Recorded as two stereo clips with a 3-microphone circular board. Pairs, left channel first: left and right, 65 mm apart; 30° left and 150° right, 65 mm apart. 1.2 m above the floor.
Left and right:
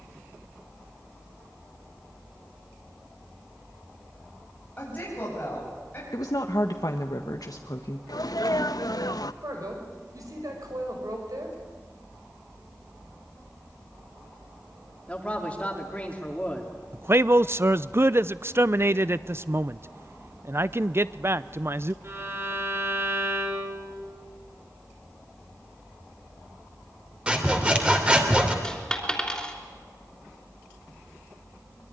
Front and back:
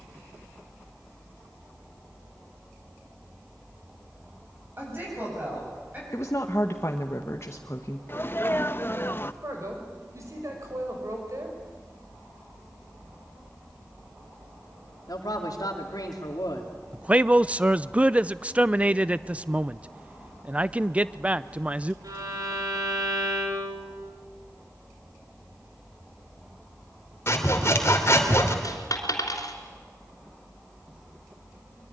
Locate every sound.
4.8 s a woman speaking: 155° left, 7.5 m; by 6.0 s 145° left, 8 m
6.1 s a woman speaking: 75° left, 1.1 m
8.1 s a sneeze: 85° left, 0.9 m
9.4 s a man speaking: 115° right, 5.5 m
15.1 s a man speaking: 20° left, 2 m
16.9 s a man speaking: 90° right, 0.6 m
22.0 s a violin: 140° right, 4 m
27.3 s sawing: 20° right, 3 m
28.6 s a dropped coin: 10° left, 3 m